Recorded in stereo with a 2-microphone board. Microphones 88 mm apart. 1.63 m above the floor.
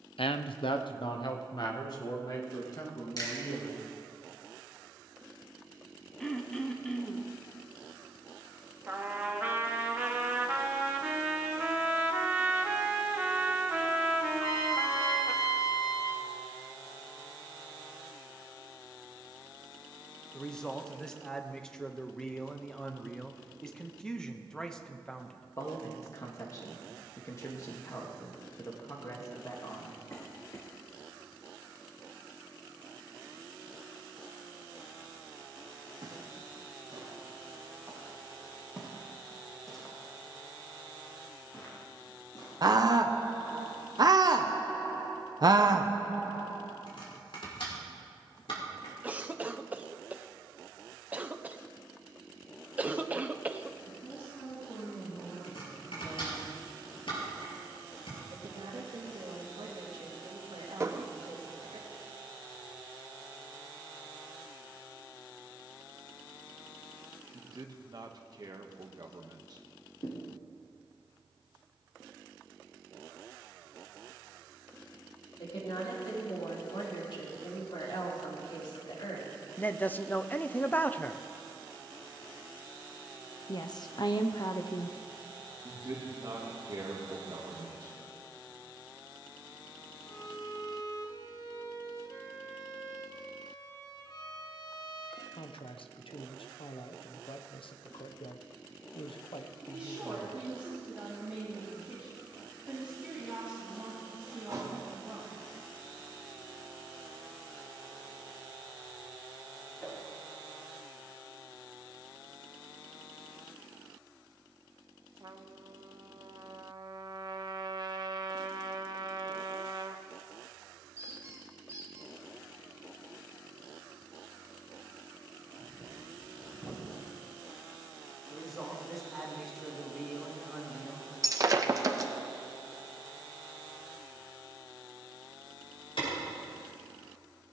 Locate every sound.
0.2 s a man speaking: 90° left, 0.6 m; by 3.9 s 40° left (ahead or behind), 3 m
3.2 s chewing: 50° left (ahead or behind), 4 m
6.2 s throat clearing: 10° left (ahead or behind), 1.1 m
8.9 s a trumpet: 20° right (ahead or behind), 1.5 m
14.3 s a trumpet: 50° left (ahead or behind), 1.1 m
20.3 s a man speaking: 10° left (ahead or behind), 1.1 m
25.6 s a man speaking: 35° left (ahead or behind), 1.7 m
30.1 s a cough: 35° left (ahead or behind), 1.3 m
36.0 s footsteps: 50° right (ahead or behind), 5 m; by 42.5 s 30° left (ahead or behind), 7.5 m
42.6 s a scream: 45° right (ahead or behind), 0.7 m
46.9 s chopping: 70° left (ahead or behind), 3 m
49.0 s a cough: 15° right (ahead or behind), 0.8 m
53.9 s a woman speaking: 30° left (ahead or behind), 3 m
55.4 s chopping: 75° left (ahead or behind), 6 m
58.3 s a woman speaking: 70° right (ahead or behind), 3 m
60.8 s dishes clattering: 30° right (ahead or behind), 0.7 m
67.3 s a man speaking: 50° right (ahead or behind), 1.3 m
70.0 s a thud: 55° left (ahead or behind), 3 m
75.4 s a woman speaking: 70° left (ahead or behind), 4 m
79.6 s a man speaking: 20° left (ahead or behind), 0.6 m
83.5 s a woman speaking: 50° left (ahead or behind), 0.6 m
85.6 s a man speaking: 50° right (ahead or behind), 3 m
90.1 s a violin: 45° left (ahead or behind), 1.9 m
95.3 s a man speaking: 75° left (ahead or behind), 0.9 m
99.6 s a woman speaking: 20° right (ahead or behind), 2.5 m
104.5 s a thud: 40° right (ahead or behind), 1.8 m
109.8 s a whoosh: 20° left (ahead or behind), 3.5 m
115.2 s a trumpet: 50° right (ahead or behind), 0.8 m
121.0 s a squeak: 35° right (ahead or behind), 1.8 m
125.6 s breathing: 15° left (ahead or behind), 3 m
128.3 s a man speaking: centre (ahead or behind), 3 m
131.2 s breaking glass: 40° right (ahead or behind), 0.9 m
136.0 s a clap: 80° left, 6.5 m